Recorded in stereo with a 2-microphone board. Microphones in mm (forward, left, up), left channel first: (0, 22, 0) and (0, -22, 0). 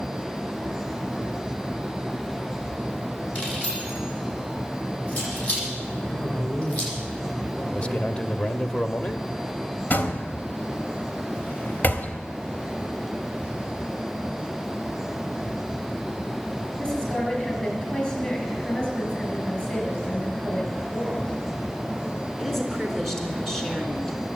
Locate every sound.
3.4 s keys jangling: 35° left (ahead or behind), 10 m
6.1 s a man speaking: 40° left (ahead or behind), 4 m
7.7 s a man speaking: 25° left (ahead or behind), 0.9 m
9.9 s a door slam: 40° left (ahead or behind), 1.2 m
16.8 s a woman speaking: 25° left (ahead or behind), 5.5 m
22.4 s a woman speaking: 10° left (ahead or behind), 3.5 m